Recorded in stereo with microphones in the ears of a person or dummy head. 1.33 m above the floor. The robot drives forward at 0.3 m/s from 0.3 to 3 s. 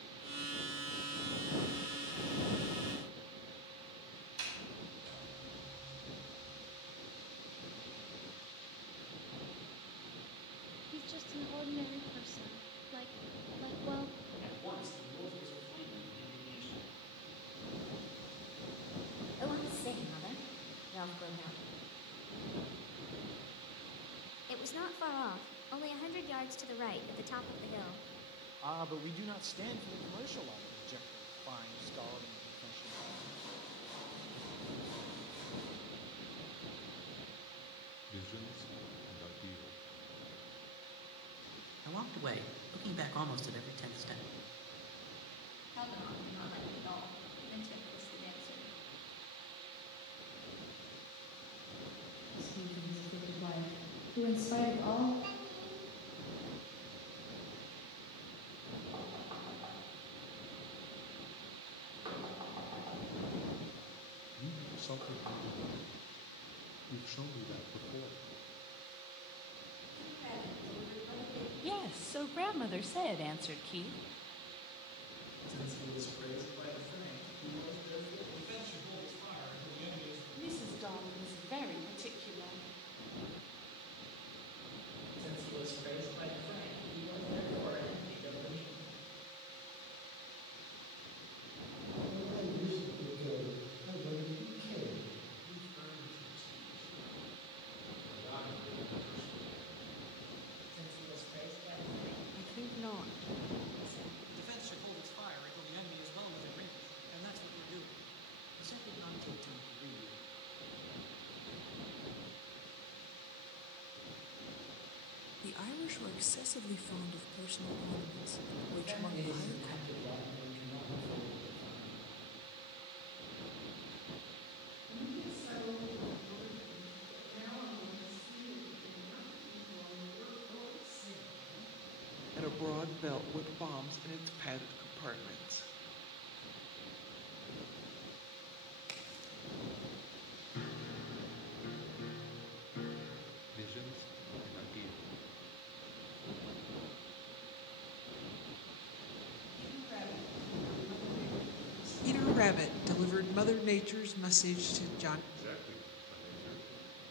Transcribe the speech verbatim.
He's just an ordinary person. Like, like, well... At once, the wolf was aflame with indignation. Go on, say, Mother, Ralph broke out. It was not far off, only a hundred yards to the right, at the top of the hill. Ah, but we do not stand for the commercial life, objected the fine, scholarly professional. Visions and ideals. I walked away, looking back almost at every tenth step. Calderon did not like me at all. Vincent was the dancer. Speaking of his wicked wife, who in spite of all... You know something new. You've shown me that before. Yes, so grandmother said, answered Keith. Since he was praised by Frank, he was therefore the fetch of Bolt's fire, and the enemy is... Missus Darling is very particular. Since he was praised by Frank, he was therefore an enemy of the meat. Well, I used to be good. I learned to be cared. We've earned to teach. But I'm the person. Since he was praised by Frank, I think not. Defense should hold its fire until the enemy is well within range, and that's what we're doing. The set did not take to agree. The Irish were excessively fond of personal ornaments, which among the and a broad belt with bombs in its padded compartments. Visions and ideals. Peter Rabbit delivered Mother Nature's message to John. Exactly.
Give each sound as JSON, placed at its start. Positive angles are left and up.
{"t": 4.4, "sound": "a sliding door", "side_deg": -80, "distance_m": 4.5}
{"t": 10.9, "sound": "a woman speaking", "side_deg": -25, "distance_m": 0.8}
{"t": 14.4, "sound": "a man speaking", "side_deg": 5, "distance_m": 7.0}
{"t": 19.4, "sound": "a woman speaking", "side_deg": 20, "distance_m": 2.0}
{"t": 24.5, "sound": "a woman speaking", "side_deg": 65, "distance_m": 0.8}
{"t": 28.6, "sound": "a man speaking", "side_deg": -25, "distance_m": 0.6}
{"t": 32.8, "sound": "sawing", "side_deg": 0, "distance_m": 3.0}
{"t": 38.1, "sound": "a man speaking", "side_deg": 20, "distance_m": 0.7}
{"t": 41.9, "sound": "a man speaking", "side_deg": -65, "distance_m": 1.1}
{"t": 45.8, "sound": "a woman speaking", "side_deg": 50, "distance_m": 3.5}
{"t": 52.3, "sound": "a woman speaking", "side_deg": 40, "distance_m": 1.5}
{"t": 55.2, "sound": "a child speaking", "side_deg": -50, "distance_m": 2.5}
{"t": 58.9, "sound": "knocking", "side_deg": -25, "distance_m": 3.0}
{"t": 64.4, "sound": "a man speaking", "side_deg": 65, "distance_m": 0.7}
{"t": 69.9, "sound": "a woman speaking", "side_deg": -40, "distance_m": 6.5}
{"t": 71.6, "sound": "a woman speaking", "side_deg": 0, "distance_m": 0.6}
{"t": 75.5, "sound": "a man speaking", "side_deg": 65, "distance_m": 5.5}
{"t": 78.3, "sound": "a man speaking", "side_deg": -60, "distance_m": 5.5}
{"t": 80.3, "sound": "a woman speaking", "side_deg": -5, "distance_m": 2.0}
{"t": 85.2, "sound": "a man speaking", "side_deg": -85, "distance_m": 3.0}
{"t": 92.1, "sound": "a man speaking", "side_deg": -50, "distance_m": 7.0}
{"t": 95.4, "sound": "a man speaking", "side_deg": -20, "distance_m": 5.0}
{"t": 98.1, "sound": "a man speaking", "side_deg": -25, "distance_m": 6.5}
{"t": 100.7, "sound": "a man speaking", "side_deg": -55, "distance_m": 5.5}
{"t": 102.3, "sound": "a woman speaking", "side_deg": 10, "distance_m": 0.8}
{"t": 104.3, "sound": "a man speaking", "side_deg": -70, "distance_m": 1.4}
{"t": 108.6, "sound": "a man speaking", "side_deg": -80, "distance_m": 1.8}
{"t": 115.4, "sound": "a woman speaking", "side_deg": 50, "distance_m": 0.5}
{"t": 118.8, "sound": "a man speaking", "side_deg": -60, "distance_m": 5.5}
{"t": 124.9, "sound": "a woman speaking", "side_deg": -70, "distance_m": 4.5}
{"t": 130.5, "sound": "a woman speaking", "side_deg": 5, "distance_m": 8.5}
{"t": 132.4, "sound": "a woman speaking", "side_deg": -10, "distance_m": 0.8}
{"t": 138.9, "sound": "a crack", "side_deg": -60, "distance_m": 1.7}
{"t": 140.5, "sound": "a piano", "side_deg": 45, "distance_m": 0.6}
{"t": 143.5, "sound": "a man speaking", "side_deg": 15, "distance_m": 0.7}
{"t": 149.6, "sound": "a woman speaking", "side_deg": 10, "distance_m": 8.5}
{"t": 152.1, "sound": "a woman speaking", "side_deg": 60, "distance_m": 0.7}
{"t": 155.3, "sound": "a man speaking", "side_deg": -55, "distance_m": 1.4}